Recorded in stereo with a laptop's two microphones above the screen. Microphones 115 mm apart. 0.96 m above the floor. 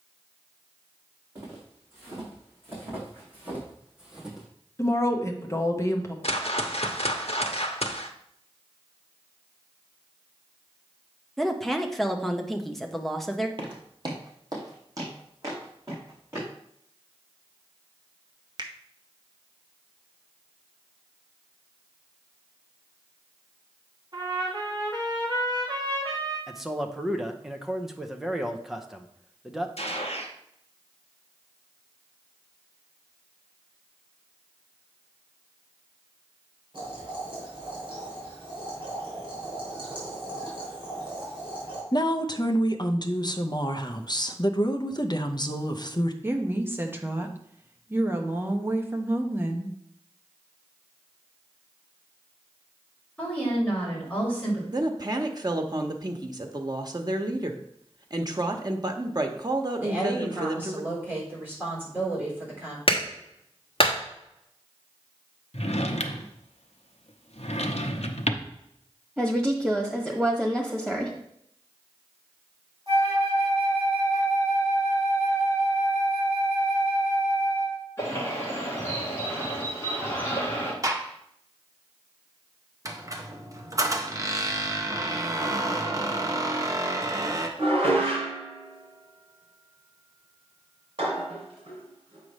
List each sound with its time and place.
1.4 s footsteps: 30° right (ahead or behind), 4 m; by 4.5 s centre (ahead or behind), 1.9 m
4.8 s a woman speaking: 25° left (ahead or behind), 0.7 m
6.2 s a whoosh: 70° left (ahead or behind), 0.8 m
11.4 s a woman speaking: centre (ahead or behind), 0.6 m
13.6 s footsteps: 45° right (ahead or behind), 1.4 m; by 16.5 s 25° right (ahead or behind), 5 m
18.6 s a finger snap: 40° right (ahead or behind), 0.7 m
24.1 s a trumpet: 40° right (ahead or behind), 1.9 m
26.5 s a man speaking: 5° right (ahead or behind), 0.6 m
29.8 s a gunshot: 70° left (ahead or behind), 0.9 m
36.7 s boiling: 50° right (ahead or behind), 4 m
41.9 s a woman speaking: 40° left (ahead or behind), 0.5 m
46.2 s a woman speaking: 20° right (ahead or behind), 0.7 m
53.2 s a woman speaking: 10° left (ahead or behind), 2 m
54.7 s a woman speaking: 35° right (ahead or behind), 1.1 m
59.8 s a woman speaking: 20° right (ahead or behind), 3.5 m
62.9 s a clap: 55° left (ahead or behind), 1.4 m
65.5 s a drawer: 75° left (ahead or behind), 0.7 m
69.2 s a woman speaking: 5° right (ahead or behind), 1.2 m
72.9 s a flute: 40° right (ahead or behind), 4 m
78.0 s a bird: 25° left (ahead or behind), 1.5 m
80.8 s a gunshot: 30° right (ahead or behind), 0.8 m
82.8 s a squeak: 30° right (ahead or behind), 0.6 m
87.6 s dishes clattering: 65° right (ahead or behind), 2.5 m